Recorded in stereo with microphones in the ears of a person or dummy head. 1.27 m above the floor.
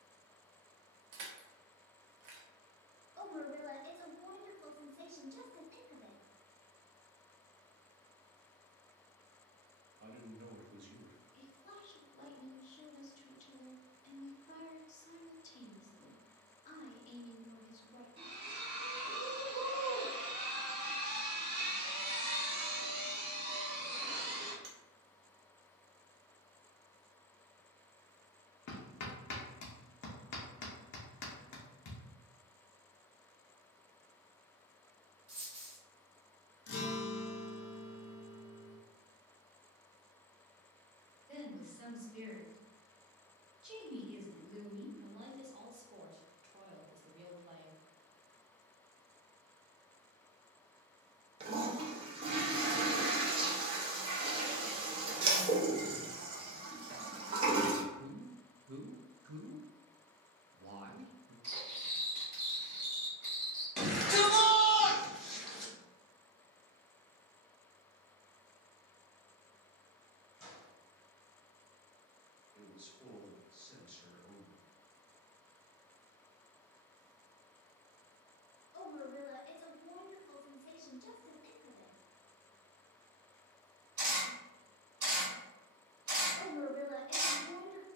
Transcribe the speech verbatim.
Oh, Marilla, it's a wonderful sensation just to think of it. I didn't know it was you. A flash of lightning showed us to each other, and we fired simultaneously, I aiming for his right. Then with some spirit. Jamie isn't gloomy. And life is all sport. Toil is the real play. Who? Who? Who? Why? Come on! It was full of sinister odor. Oh, Marilla, it's a wonderful sensation just to think of it. Oh, Marilla, it's a wonderful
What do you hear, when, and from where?
1.1 s crushing: 65° right (ahead or behind), 0.6 m
3.2 s a woman speaking: 15° right (ahead or behind), 0.8 m
10.0 s a man speaking: 55° right (ahead or behind), 0.5 m
11.3 s a woman speaking: 35° left (ahead or behind), 0.9 m
18.2 s a splash: 35° right (ahead or behind), 1.1 m
24.6 s a finger snap: 40° right (ahead or behind), 1.3 m
28.7 s hammering: 60° left (ahead or behind), 0.5 m
35.3 s a dropped coin: 40° right (ahead or behind), 1.4 m
36.7 s a guitar: 50° left (ahead or behind), 0.6 m
41.3 s a woman speaking: centre (ahead or behind), 1.4 m
45.0 s a woman speaking: 35° right (ahead or behind), 0.7 m
51.4 s a toilet flushing: 30° right (ahead or behind), 0.5 m
57.9 s a man speaking: 85° right, 0.5 m
61.4 s cutlery clinking: 65° right (ahead or behind), 1.0 m
63.8 s a shout: centre (ahead or behind), 1.2 m
70.4 s a gunshot: 5° left (ahead or behind), 1.5 m
72.5 s a man speaking: 10° right (ahead or behind), 1.2 m
78.7 s a woman speaking: 80° left, 0.6 m
84.0 s a camera shutter: 60° right (ahead or behind), 1.6 m
86.4 s a woman speaking: 55° left (ahead or behind), 0.6 m